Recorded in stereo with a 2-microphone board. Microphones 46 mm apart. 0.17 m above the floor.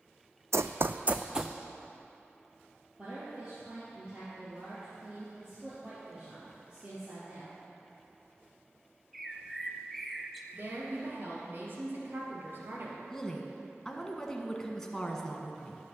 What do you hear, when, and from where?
0.5 s running footsteps: 80° right, 0.5 m; by 1.6 s 10° right (ahead or behind), 0.9 m
3.0 s a woman speaking: 30° right (ahead or behind), 3 m
9.1 s a bird: centre (ahead or behind), 0.8 m
10.5 s a woman speaking: 50° right (ahead or behind), 3.5 m
13.1 s a woman speaking: 10° left (ahead or behind), 1.3 m